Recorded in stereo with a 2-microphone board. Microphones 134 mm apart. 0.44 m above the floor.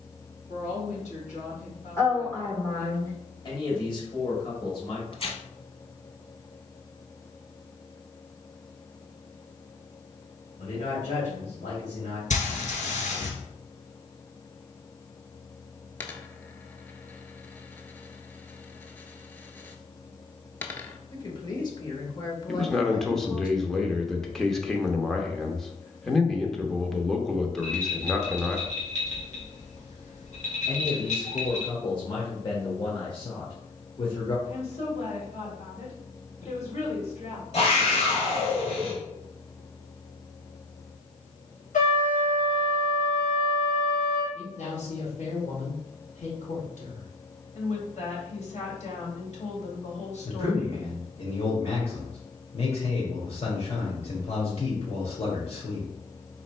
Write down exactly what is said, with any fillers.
For all winter, John had found... Oh, are mine. Any of these four couples might... But in our judgments, like as in our... If you please, Peter inquired politely. It was not until some days later that the case came into my hands, and in the interval, the local authorities had not denied... Any of these four couples might have been the one I sought. With regard... I'm so glad I thought about it. It was really a strap. If thou see a fair woman, take court to her. And with that, he sat down and told them the whole story. The prudent man, in the old maxims, makes hay while the sun shines and plows deep while sluggards sleep.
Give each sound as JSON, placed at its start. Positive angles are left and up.
{"t": 0.5, "sound": "a woman speaking", "side_deg": 65, "distance_m": 2.5}
{"t": 2.0, "sound": "a woman speaking", "side_deg": 20, "distance_m": 1.4}
{"t": 3.5, "sound": "a man speaking", "side_deg": 35, "distance_m": 1.8}
{"t": 5.1, "sound": "tearing paper", "side_deg": 45, "distance_m": 0.8}
{"t": 10.6, "sound": "a man speaking", "side_deg": 65, "distance_m": 2.0}
{"t": 12.3, "sound": "frying", "side_deg": 65, "distance_m": 1.2}
{"t": 16.0, "sound": "a dropped coin", "side_deg": 15, "distance_m": 0.6}
{"t": 21.1, "sound": "a man speaking", "side_deg": 30, "distance_m": 1.3}
{"t": 22.5, "sound": "a man speaking", "side_deg": 5, "distance_m": 0.7}
{"t": 27.6, "sound": "a rattle", "side_deg": 65, "distance_m": 1.3}
{"t": 30.7, "sound": "a man speaking", "side_deg": 40, "distance_m": 1.1}
{"t": 34.5, "sound": "a woman speaking", "side_deg": 60, "distance_m": 2.5}
{"t": 37.5, "sound": "a scream", "side_deg": 50, "distance_m": 1.8}
{"t": 41.7, "sound": "a trumpet", "side_deg": 80, "distance_m": 2.5}
{"t": 44.4, "sound": "a man speaking", "side_deg": 65, "distance_m": 2.0}
{"t": 47.5, "sound": "a woman speaking", "side_deg": 60, "distance_m": 1.9}
{"t": 50.2, "sound": "a man speaking", "side_deg": 50, "distance_m": 1.3}